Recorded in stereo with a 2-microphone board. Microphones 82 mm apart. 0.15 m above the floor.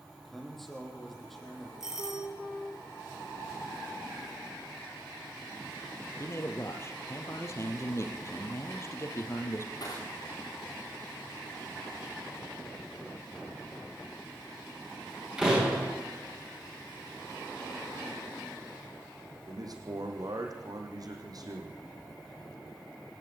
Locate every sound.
0.2 s a man speaking: 5° left (ahead or behind), 6 m
1.8 s a doorbell: 5° right (ahead or behind), 5 m
6.2 s a man speaking: 30° left (ahead or behind), 4 m
9.8 s crushing: 55° left (ahead or behind), 8 m
15.4 s a door slam: 10° right (ahead or behind), 10 m
19.5 s a man speaking: 50° right (ahead or behind), 5.5 m